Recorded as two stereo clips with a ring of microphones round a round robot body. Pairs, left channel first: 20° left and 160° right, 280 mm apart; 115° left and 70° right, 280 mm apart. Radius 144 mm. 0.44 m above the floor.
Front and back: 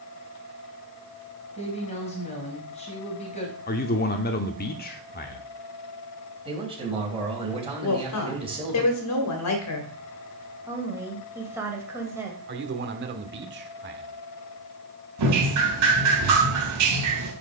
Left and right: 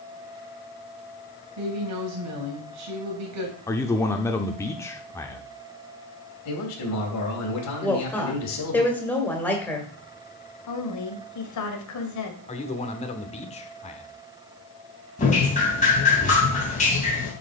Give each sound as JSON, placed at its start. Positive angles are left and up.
{"t": 1.6, "sound": "a woman speaking", "azimuth_deg": -45, "distance_m": 2.5}
{"t": 3.7, "sound": "a man speaking", "azimuth_deg": 40, "distance_m": 0.8}
{"t": 6.5, "sound": "a man speaking", "azimuth_deg": 130, "distance_m": 3.0}
{"t": 7.8, "sound": "a woman speaking", "azimuth_deg": 30, "distance_m": 2.0}
{"t": 10.7, "sound": "a woman speaking", "azimuth_deg": 120, "distance_m": 2.0}
{"t": 12.5, "sound": "a man speaking", "azimuth_deg": 170, "distance_m": 1.3}
{"t": 15.2, "sound": "dripping", "azimuth_deg": 175, "distance_m": 3.0}